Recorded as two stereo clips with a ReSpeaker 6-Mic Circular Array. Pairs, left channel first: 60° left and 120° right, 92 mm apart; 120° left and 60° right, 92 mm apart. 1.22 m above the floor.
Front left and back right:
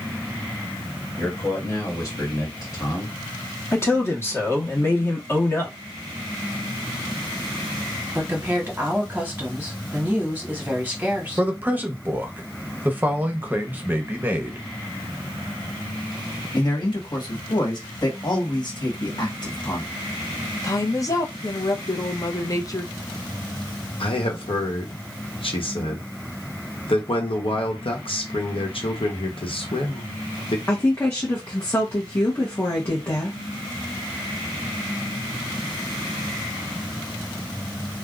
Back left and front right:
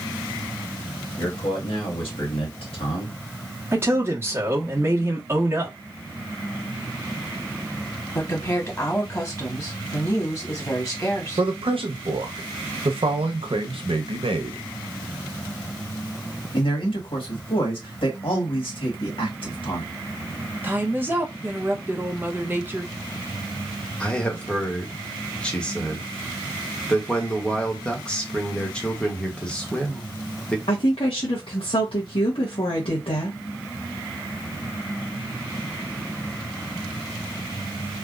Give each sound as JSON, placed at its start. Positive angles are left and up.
{"t": 1.2, "sound": "a man speaking", "azimuth_deg": 110, "distance_m": 1.6}
{"t": 3.7, "sound": "a man speaking", "azimuth_deg": 0, "distance_m": 1.1}
{"t": 8.2, "sound": "a woman speaking", "azimuth_deg": 170, "distance_m": 1.2}
{"t": 11.4, "sound": "a man speaking", "azimuth_deg": -50, "distance_m": 0.8}
{"t": 16.5, "sound": "a man speaking", "azimuth_deg": 100, "distance_m": 1.5}
{"t": 20.6, "sound": "a woman speaking", "azimuth_deg": 10, "distance_m": 0.7}
{"t": 24.0, "sound": "a man speaking", "azimuth_deg": 40, "distance_m": 1.0}
{"t": 30.7, "sound": "a woman speaking", "azimuth_deg": 125, "distance_m": 1.0}